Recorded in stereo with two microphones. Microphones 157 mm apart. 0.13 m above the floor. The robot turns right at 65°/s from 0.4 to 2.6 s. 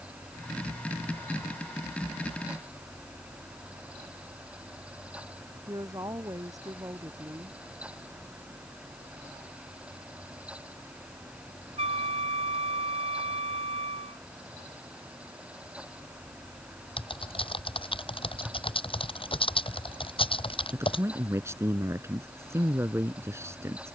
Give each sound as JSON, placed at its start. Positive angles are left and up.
{"t": 5.7, "sound": "a woman speaking", "side_deg": -20}
{"t": 11.8, "sound": "a flute", "side_deg": -45}
{"t": 17.0, "sound": "typing on a keyboard", "side_deg": 35}
{"t": 20.7, "sound": "a man speaking", "side_deg": -15}